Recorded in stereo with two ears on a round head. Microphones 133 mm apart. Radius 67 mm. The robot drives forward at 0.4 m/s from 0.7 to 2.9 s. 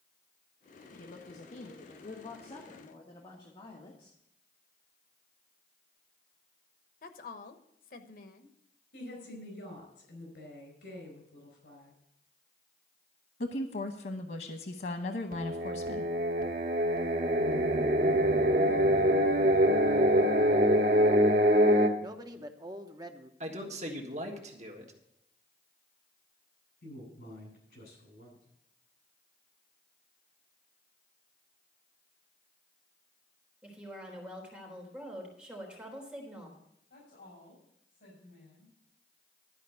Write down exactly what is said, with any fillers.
He looked as if he needed a good hot supper more than a bunch of violets. That's all, said the man. He had seen the yachts in the bay, gay with little flags. Looking forth from the bushes, he saw another line of horsemen. Nobody but old Red... I don't say you'd like to do it. You won't mind just for once. If you are on a well-traveled road, show a trouble signal. That's all, said the man.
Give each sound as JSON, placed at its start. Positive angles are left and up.
{"t": 0.9, "sound": "a woman speaking", "side_deg": 60, "distance_m": 1.2}
{"t": 7.0, "sound": "a woman speaking", "side_deg": 65, "distance_m": 1.1}
{"t": 8.9, "sound": "a woman speaking", "side_deg": 85, "distance_m": 5.0}
{"t": 13.4, "sound": "a woman speaking", "side_deg": 65, "distance_m": 0.9}
{"t": 15.3, "sound": "singing", "side_deg": -65, "distance_m": 1.0}
{"t": 22.0, "sound": "a man speaking", "side_deg": -25, "distance_m": 1.0}
{"t": 23.4, "sound": "a man speaking", "side_deg": -50, "distance_m": 1.6}
{"t": 26.8, "sound": "a man speaking", "side_deg": 80, "distance_m": 8.0}
{"t": 33.6, "sound": "a woman speaking", "side_deg": -5, "distance_m": 3.5}
{"t": 36.9, "sound": "a woman speaking", "side_deg": 75, "distance_m": 6.0}